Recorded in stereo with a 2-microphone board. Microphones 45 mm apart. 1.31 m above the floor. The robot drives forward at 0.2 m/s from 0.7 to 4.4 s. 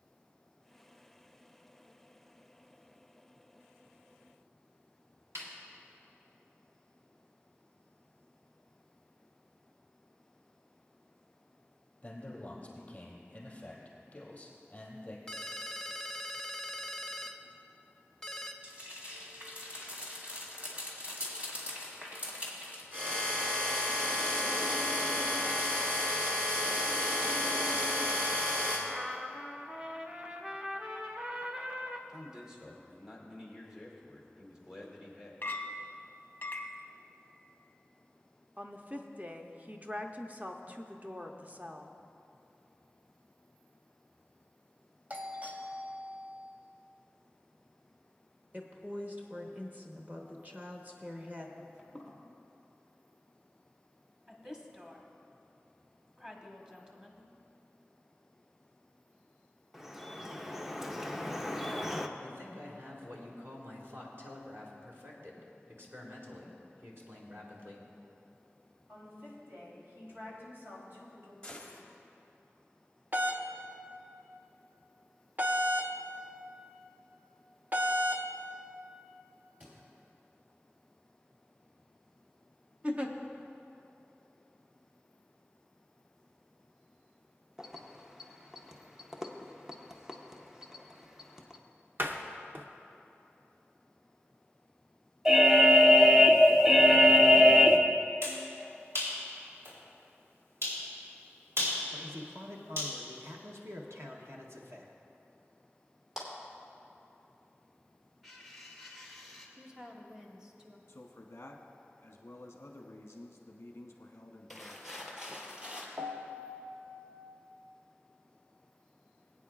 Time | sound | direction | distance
5.3 | a snare drum | 70° right (ahead or behind) | 1.8 m
12.0 | a man speaking | 30° left (ahead or behind) | 3 m
15.3 | a ringtone | 10° left (ahead or behind) | 0.5 m
18.6 | frying | 35° right (ahead or behind) | 2 m
22.9 | a drill | 45° right (ahead or behind) | 2 m
28.9 | a trumpet | 25° right (ahead or behind) | 0.7 m
32.1 | a man speaking | 10° right (ahead or behind) | 2.5 m
35.4 | a clink | 40° left (ahead or behind) | 0.7 m
38.6 | a woman speaking | 35° right (ahead or behind) | 0.7 m
45.1 | a doorbell | 35° right (ahead or behind) | 1.0 m
48.5 | a woman speaking | 35° right (ahead or behind) | 1.1 m
51.6 | footsteps | 15° right (ahead or behind) | 1.5 m
54.3 | a woman speaking | 20° right (ahead or behind) | 1.3 m
59.7 | dripping | 5° right (ahead or behind) | 0.5 m
62.2 | a man speaking | 60° right (ahead or behind) | 1.8 m
68.9 | a woman speaking | 55° right (ahead or behind) | 3 m
71.4 | a gunshot | 20° left (ahead or behind) | 1.6 m
73.1 | a doorbell | 40° right (ahead or behind) | 0.7 m
79.6 | a thud | 35° right (ahead or behind) | 3 m
82.8 | a giggle | 30° right (ahead or behind) | 0.7 m
87.6 | keys jangling | 10° right (ahead or behind) | 0.7 m
92.0 | a door slam | 45° right (ahead or behind) | 0.7 m
95.2 | an alarm | 10° right (ahead or behind) | 0.6 m
98.2 | a finger snap | 80° right | 4 m
101.9 | a man speaking | 70° right (ahead or behind) | 0.9 m
106.2 | a clap | 10° right (ahead or behind) | 2.5 m
108.2 | cutlery clinking | centre (ahead or behind) | 1.7 m
109.6 | a woman speaking | 15° right (ahead or behind) | 1.2 m
110.9 | a man speaking | 55° left (ahead or behind) | 0.7 m
114.5 | footsteps | centre (ahead or behind) | 1.4 m
116.0 | a piano | 40° right (ahead or behind) | 0.7 m